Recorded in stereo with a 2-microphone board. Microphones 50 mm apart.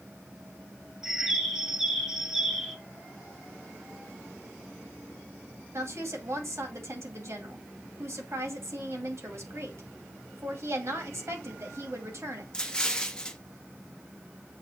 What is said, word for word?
Malchus at once sought the tent of the general, whose surprise at seeing Amyntar was great, for he had not expected that he would return it.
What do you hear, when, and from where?
1.0 s a bird: 10° right (ahead or behind), 1.0 m
5.7 s a woman speaking: 65° right (ahead or behind), 2 m
12.5 s an explosion: 15° left (ahead or behind), 0.9 m